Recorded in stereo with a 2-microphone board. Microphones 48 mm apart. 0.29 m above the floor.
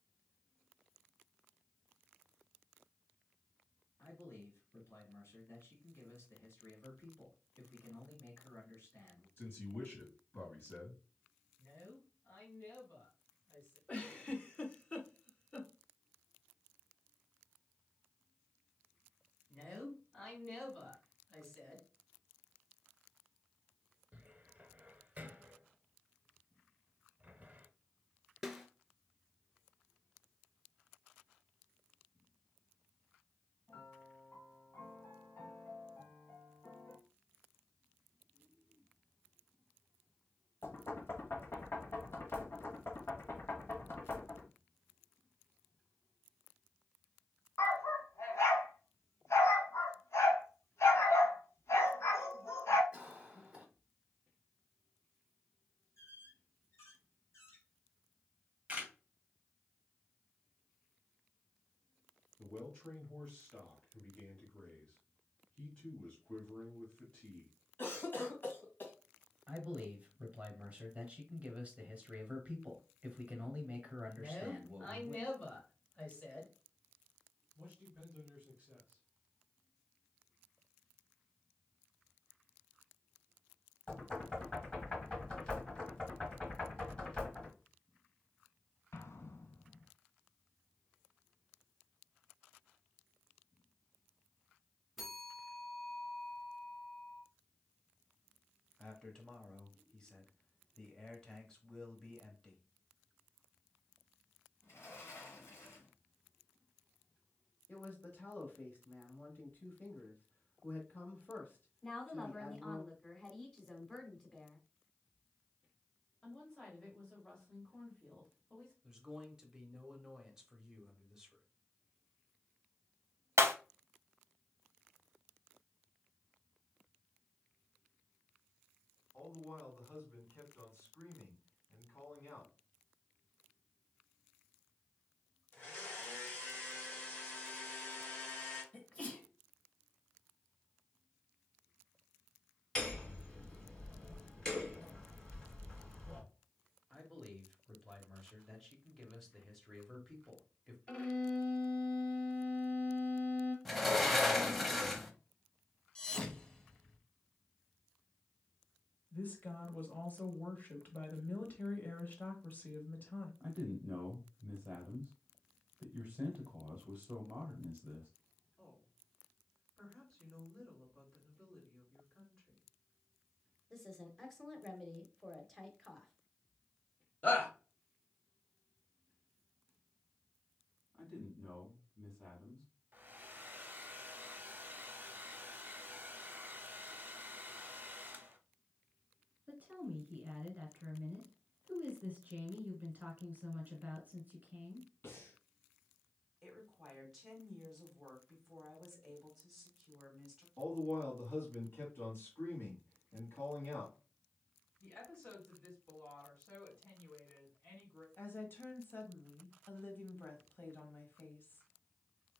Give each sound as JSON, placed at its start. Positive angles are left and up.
{"t": 4.0, "sound": "a man speaking", "side_deg": 65, "distance_m": 2.0}
{"t": 9.4, "sound": "a man speaking", "side_deg": 45, "distance_m": 2.5}
{"t": 11.6, "sound": "a man speaking", "side_deg": 40, "distance_m": 2.5}
{"t": 13.9, "sound": "a giggle", "side_deg": 25, "distance_m": 1.0}
{"t": 19.5, "sound": "a man speaking", "side_deg": 10, "distance_m": 2.5}
{"t": 24.1, "sound": "a cupboard door", "side_deg": -35, "distance_m": 0.6}
{"t": 28.4, "sound": "a snare drum", "side_deg": -5, "distance_m": 0.6}
{"t": 33.7, "sound": "a piano", "side_deg": 50, "distance_m": 1.8}
{"t": 40.6, "sound": "knocking", "side_deg": 60, "distance_m": 1.3}
{"t": 47.6, "sound": "a dog barking", "side_deg": 80, "distance_m": 0.9}
{"t": 52.9, "sound": "a cough", "side_deg": -20, "distance_m": 1.5}
{"t": 56.0, "sound": "a squeak", "side_deg": 80, "distance_m": 2.5}
{"t": 58.7, "sound": "a camera shutter", "side_deg": -25, "distance_m": 1.8}
{"t": 62.4, "sound": "a man speaking", "side_deg": 20, "distance_m": 1.4}
{"t": 67.8, "sound": "a cough", "side_deg": 45, "distance_m": 1.9}
{"t": 69.5, "sound": "a man speaking", "side_deg": -30, "distance_m": 1.2}
{"t": 74.2, "sound": "a man speaking", "side_deg": 25, "distance_m": 1.7}
{"t": 77.5, "sound": "a man speaking", "side_deg": -20, "distance_m": 1.7}
{"t": 83.9, "sound": "knocking", "side_deg": 20, "distance_m": 3.0}
{"t": 88.9, "sound": "an explosion", "side_deg": 65, "distance_m": 0.6}
{"t": 95.0, "sound": "a bell", "side_deg": 0, "distance_m": 1.5}
{"t": 98.8, "sound": "a man speaking", "side_deg": 15, "distance_m": 1.2}
{"t": 104.6, "sound": "a sliding door", "side_deg": 65, "distance_m": 1.8}
{"t": 107.7, "sound": "a man speaking", "side_deg": 45, "distance_m": 1.3}
{"t": 111.8, "sound": "a woman speaking", "side_deg": 25, "distance_m": 1.2}
{"t": 116.2, "sound": "a woman speaking", "side_deg": 15, "distance_m": 1.5}
{"t": 118.8, "sound": "a man speaking", "side_deg": -15, "distance_m": 0.9}
{"t": 123.4, "sound": "breaking glass", "side_deg": -75, "distance_m": 0.7}
{"t": 129.1, "sound": "a man speaking", "side_deg": 60, "distance_m": 2.5}
{"t": 135.5, "sound": "a blender", "side_deg": 30, "distance_m": 2.5}
{"t": 138.7, "sound": "a sneeze", "side_deg": 30, "distance_m": 1.7}
{"t": 142.8, "sound": "hammering", "side_deg": 15, "distance_m": 3.0}
{"t": 146.9, "sound": "a man speaking", "side_deg": 5, "distance_m": 1.1}
{"t": 150.9, "sound": "a violin", "side_deg": 25, "distance_m": 1.0}
{"t": 153.7, "sound": "a sliding door", "side_deg": 0, "distance_m": 0.7}
{"t": 155.9, "sound": "a thud", "side_deg": 20, "distance_m": 0.7}
{"t": 159.1, "sound": "a woman speaking", "side_deg": 35, "distance_m": 1.1}
{"t": 163.4, "sound": "a man speaking", "side_deg": -25, "distance_m": 1.2}
{"t": 168.6, "sound": "a woman speaking", "side_deg": 25, "distance_m": 3.0}
{"t": 173.7, "sound": "a woman speaking", "side_deg": 5, "distance_m": 0.9}
{"t": 177.2, "sound": "a shout", "side_deg": 35, "distance_m": 1.6}
{"t": 180.9, "sound": "a man speaking", "side_deg": 15, "distance_m": 2.5}
{"t": 182.9, "sound": "a hair dryer", "side_deg": -40, "distance_m": 0.6}
{"t": 189.5, "sound": "a woman speaking", "side_deg": -35, "distance_m": 1.4}
{"t": 195.0, "sound": "breathing", "side_deg": 55, "distance_m": 1.3}
{"t": 196.4, "sound": "a woman speaking", "side_deg": -5, "distance_m": 1.9}
{"t": 200.6, "sound": "a man speaking", "side_deg": 50, "distance_m": 2.0}
{"t": 204.8, "sound": "a woman speaking", "side_deg": 25, "distance_m": 3.0}
{"t": 208.2, "sound": "a woman speaking", "side_deg": 45, "distance_m": 1.3}